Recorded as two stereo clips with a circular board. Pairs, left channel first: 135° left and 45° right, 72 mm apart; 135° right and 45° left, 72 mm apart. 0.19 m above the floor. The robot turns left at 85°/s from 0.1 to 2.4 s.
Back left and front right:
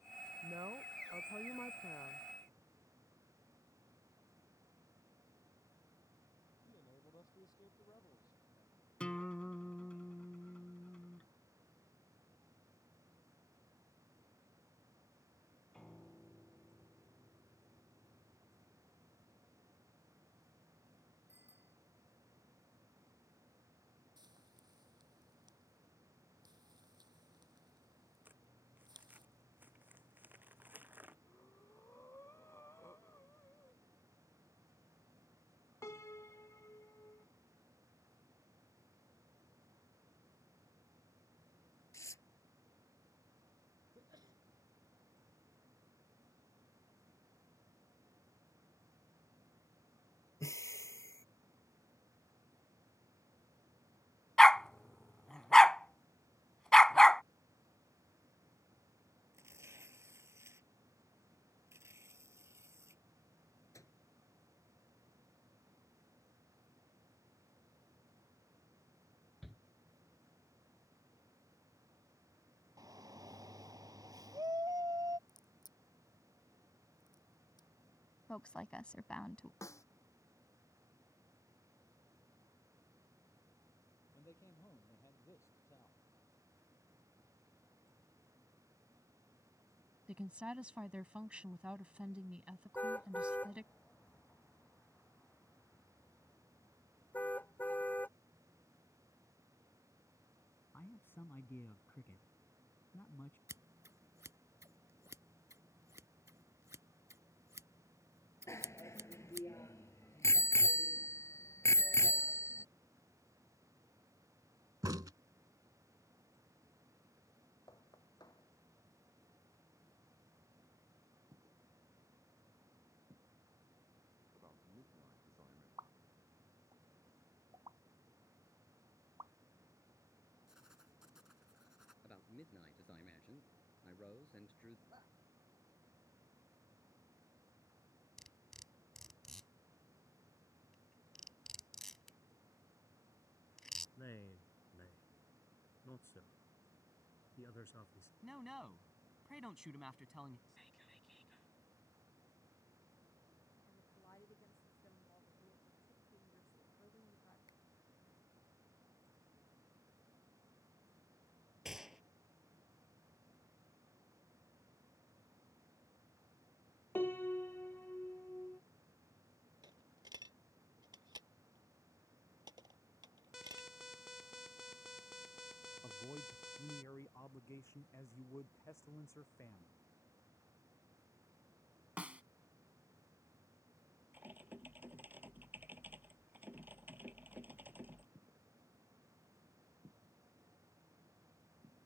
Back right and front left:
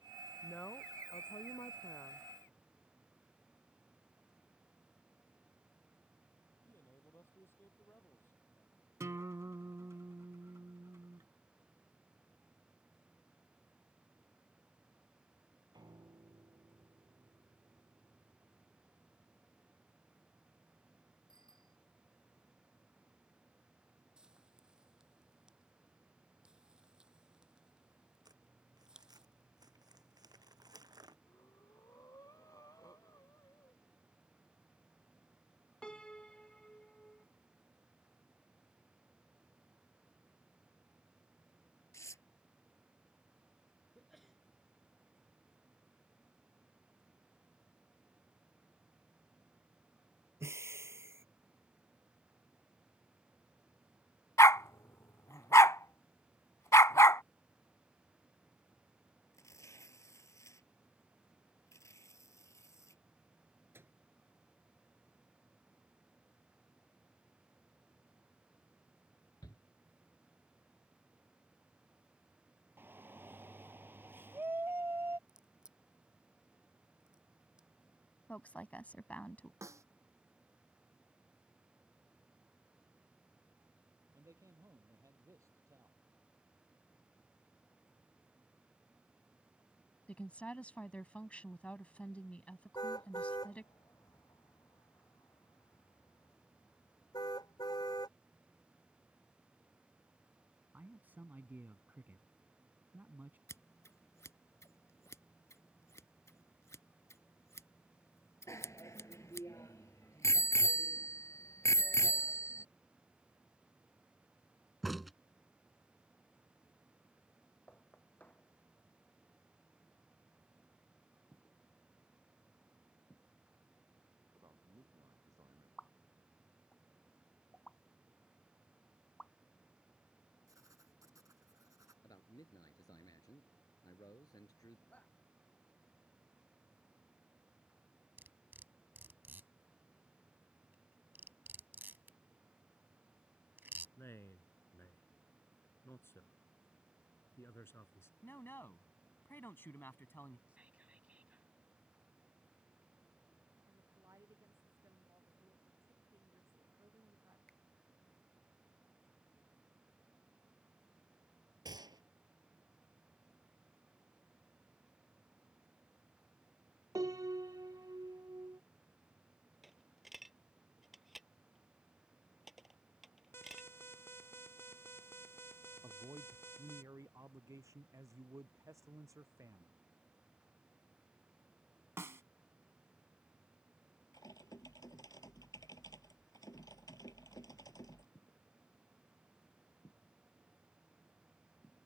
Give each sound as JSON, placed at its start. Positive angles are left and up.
{"t": 0.4, "sound": "a woman speaking", "azimuth_deg": -50}
{"t": 6.7, "sound": "a man speaking", "azimuth_deg": 165}
{"t": 9.0, "sound": "a guitar", "azimuth_deg": 65}
{"t": 15.7, "sound": "a piano", "azimuth_deg": 55}
{"t": 21.3, "sound": "a bicycle bell", "azimuth_deg": 15}
{"t": 24.2, "sound": "frying", "azimuth_deg": -35}
{"t": 28.2, "sound": "crumpling", "azimuth_deg": 20}
{"t": 31.3, "sound": "breathing", "azimuth_deg": -170}
{"t": 35.8, "sound": "a piano", "azimuth_deg": 150}
{"t": 41.9, "sound": "tearing paper", "azimuth_deg": 180}
{"t": 44.0, "sound": "a sneeze", "azimuth_deg": -45}
{"t": 50.4, "sound": "breathing", "azimuth_deg": 90}
{"t": 54.4, "sound": "a dog barking", "azimuth_deg": -150}
{"t": 59.3, "sound": "tearing paper", "azimuth_deg": -95}
{"t": 63.7, "sound": "a microwave", "azimuth_deg": 95}
{"t": 69.4, "sound": "a shout", "azimuth_deg": -135}
{"t": 72.8, "sound": "a shout", "azimuth_deg": -15}
{"t": 75.3, "sound": "a crack", "azimuth_deg": 120}
{"t": 78.3, "sound": "a woman speaking", "azimuth_deg": -170}
{"t": 79.6, "sound": "a snare drum", "azimuth_deg": 90}
{"t": 84.1, "sound": "a man speaking", "azimuth_deg": 90}
{"t": 90.1, "sound": "a woman speaking", "azimuth_deg": -95}
{"t": 92.8, "sound": "a car horn", "azimuth_deg": -155}
{"t": 100.7, "sound": "a man speaking", "azimuth_deg": 95}
{"t": 103.5, "sound": "scissors", "azimuth_deg": -90}
{"t": 108.5, "sound": "a bicycle bell", "azimuth_deg": 180}
{"t": 114.8, "sound": "a crack", "azimuth_deg": -45}
{"t": 117.7, "sound": "knocking", "azimuth_deg": 155}
{"t": 121.3, "sound": "footsteps", "azimuth_deg": -75}
{"t": 124.3, "sound": "a man speaking", "azimuth_deg": 5}
{"t": 125.8, "sound": "a pop", "azimuth_deg": -60}
{"t": 130.5, "sound": "writing", "azimuth_deg": 35}
{"t": 132.0, "sound": "a man speaking", "azimuth_deg": -155}
{"t": 134.9, "sound": "a shout", "azimuth_deg": -65}
{"t": 138.2, "sound": "cutlery clinking", "azimuth_deg": 60}
{"t": 144.0, "sound": "a man speaking", "azimuth_deg": 180}
{"t": 148.2, "sound": "a man speaking", "azimuth_deg": -120}
{"t": 150.5, "sound": "whispering", "azimuth_deg": 55}
{"t": 153.7, "sound": "a woman speaking", "azimuth_deg": 90}
{"t": 157.5, "sound": "a finger snap", "azimuth_deg": -55}
{"t": 161.7, "sound": "a gunshot", "azimuth_deg": 40}
{"t": 166.9, "sound": "a piano", "azimuth_deg": 75}
{"t": 169.6, "sound": "a dropped coin", "azimuth_deg": -45}
{"t": 173.3, "sound": "an alarm", "azimuth_deg": -125}
{"t": 175.8, "sound": "a man speaking", "azimuth_deg": 85}
{"t": 182.0, "sound": "a snare drum", "azimuth_deg": 15}
{"t": 184.1, "sound": "typing on a keyboard", "azimuth_deg": -105}
{"t": 188.2, "sound": "footsteps", "azimuth_deg": -110}